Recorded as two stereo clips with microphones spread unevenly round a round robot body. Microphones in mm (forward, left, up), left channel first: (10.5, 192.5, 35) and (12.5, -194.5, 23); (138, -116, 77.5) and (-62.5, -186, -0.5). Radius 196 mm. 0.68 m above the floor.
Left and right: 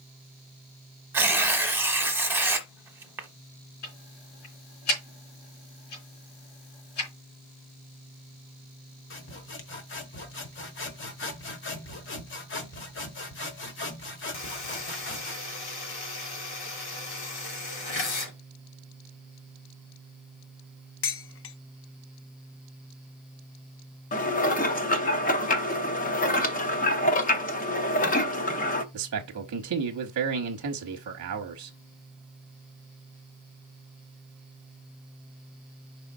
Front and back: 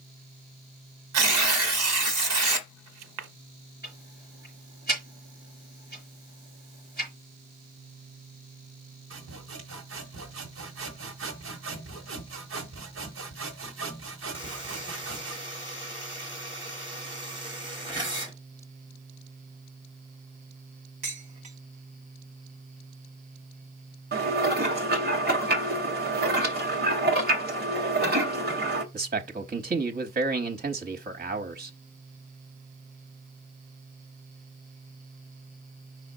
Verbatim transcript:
The spectacle continued with varying intensity for hours.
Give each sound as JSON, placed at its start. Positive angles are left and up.
{"t": 1.1, "sound": "tearing paper", "azimuth_deg": -175, "distance_m": 1.0}
{"t": 3.8, "sound": "ticking", "azimuth_deg": 120, "distance_m": 3.5}
{"t": 9.1, "sound": "sawing", "azimuth_deg": 155, "distance_m": 1.2}
{"t": 14.3, "sound": "a buzzer", "azimuth_deg": 110, "distance_m": 2.5}
{"t": 21.0, "sound": "dishes clattering", "azimuth_deg": 150, "distance_m": 0.5}
{"t": 24.1, "sound": "dishes clattering", "azimuth_deg": 160, "distance_m": 0.7}
{"t": 28.9, "sound": "a man speaking", "azimuth_deg": -135, "distance_m": 1.0}